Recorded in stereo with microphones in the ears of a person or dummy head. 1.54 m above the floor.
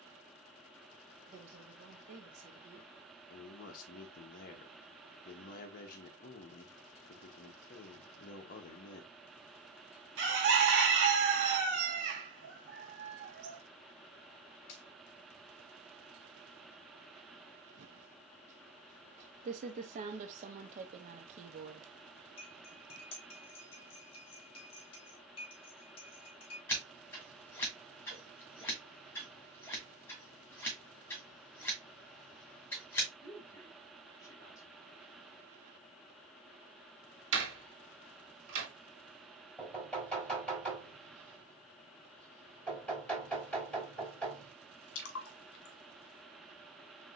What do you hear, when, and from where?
1.3 s a woman speaking: 45° right (ahead or behind), 2.5 m
3.3 s a man speaking: 45° left (ahead or behind), 0.8 m
10.2 s a bird: 65° right (ahead or behind), 0.9 m
14.7 s a finger snap: 50° left (ahead or behind), 2.5 m
17.8 s typing on a keyboard: 40° right (ahead or behind), 0.7 m
22.4 s cutlery clinking: 35° left (ahead or behind), 3 m
26.7 s scissors: 15° left (ahead or behind), 2 m
33.2 s a man speaking: 15° left (ahead or behind), 1.9 m
37.3 s a door slam: 70° right (ahead or behind), 2.5 m
39.6 s knocking: 5° left (ahead or behind), 3.5 m
45.0 s a splash: 65° left (ahead or behind), 1.5 m